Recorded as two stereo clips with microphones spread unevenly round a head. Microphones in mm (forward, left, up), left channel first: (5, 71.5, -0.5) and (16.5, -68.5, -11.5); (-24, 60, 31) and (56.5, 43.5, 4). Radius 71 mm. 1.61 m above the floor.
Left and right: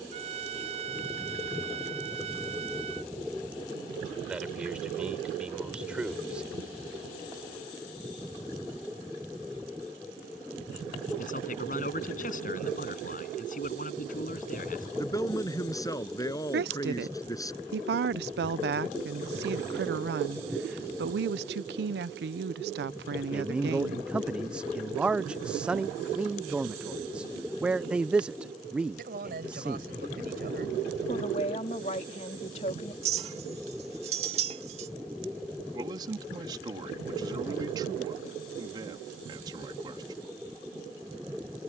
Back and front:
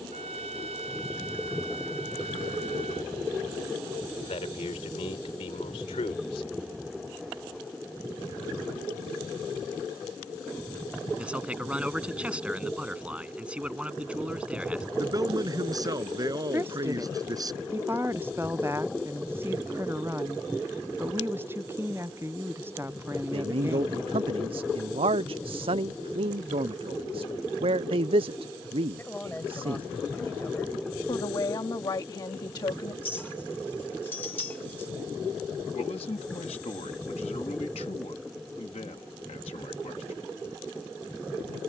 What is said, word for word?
That appears to me to be most truths. Guess I'll take a run over to Chester and the Butterfly and see what one of the jewelers there has. The bellman himself, they all Chris praised did it. This. He borrowed a spell back and see the critter run, but we was too keen after you to stop for any other game. Mingle in companies in large, sunny, clean dormitories, where they visit, read, and sing. Put away on the right hand betokens. Well, listen to my story, which is a really true one, and then answer my question.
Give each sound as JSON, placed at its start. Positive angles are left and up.
{"t": 0.1, "sound": "a trumpet", "azimuth_deg": -40}
{"t": 4.2, "sound": "a man speaking", "azimuth_deg": -170}
{"t": 11.2, "sound": "a man speaking", "azimuth_deg": 65}
{"t": 14.9, "sound": "a man speaking", "azimuth_deg": 30}
{"t": 16.5, "sound": "a woman speaking", "azimuth_deg": -85}
{"t": 23.3, "sound": "a man speaking", "azimuth_deg": 0}
{"t": 29.0, "sound": "a man speaking", "azimuth_deg": -115}
{"t": 31.1, "sound": "a woman speaking", "azimuth_deg": 140}
{"t": 33.0, "sound": "a clink", "azimuth_deg": -130}
{"t": 35.7, "sound": "a man speaking", "azimuth_deg": -150}